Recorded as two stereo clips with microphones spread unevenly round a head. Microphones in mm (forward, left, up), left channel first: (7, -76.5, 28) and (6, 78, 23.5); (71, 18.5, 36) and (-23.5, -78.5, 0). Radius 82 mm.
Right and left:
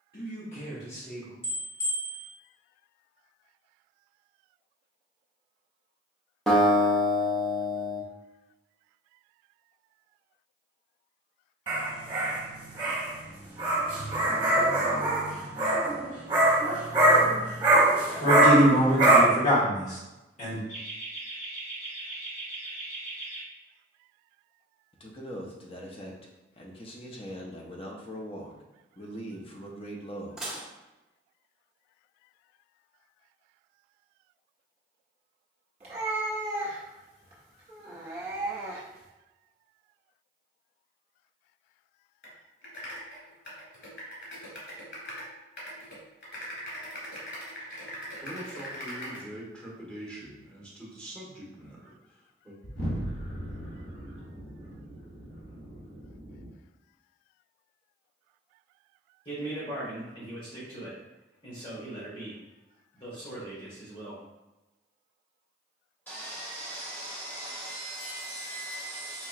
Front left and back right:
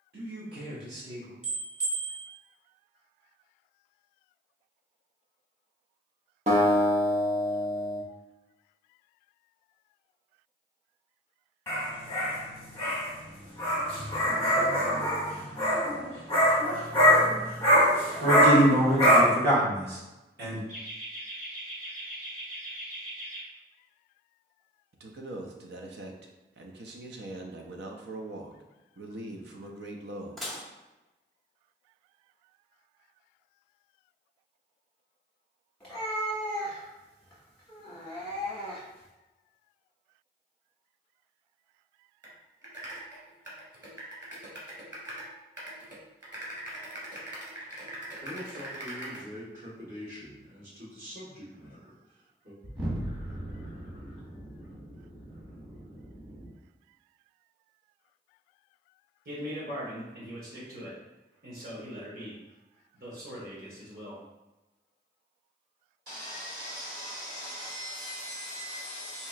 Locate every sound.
0.1 s a man speaking: 120° right, 0.9 m; by 1.3 s 175° left, 0.9 m
1.4 s a bell: 35° right, 1.4 m
6.5 s a guitar: 175° right, 0.8 m
11.7 s a dog barking: 60° left, 1.1 m
18.2 s a man speaking: 140° right, 1.4 m
20.7 s laughter: 80° right, 1.3 m
24.9 s a man speaking: 145° right, 0.6 m
30.4 s dishes clattering: 5° left, 0.5 m
35.8 s a cat meowing: 100° left, 1.0 m
42.2 s typing on a keyboard: 75° right, 1.8 m
48.2 s a man speaking: 175° right, 1.3 m
52.6 s an explosion: 70° right, 1.3 m
59.2 s a man speaking: 150° right, 1.2 m
66.1 s sawing: 165° right, 1.7 m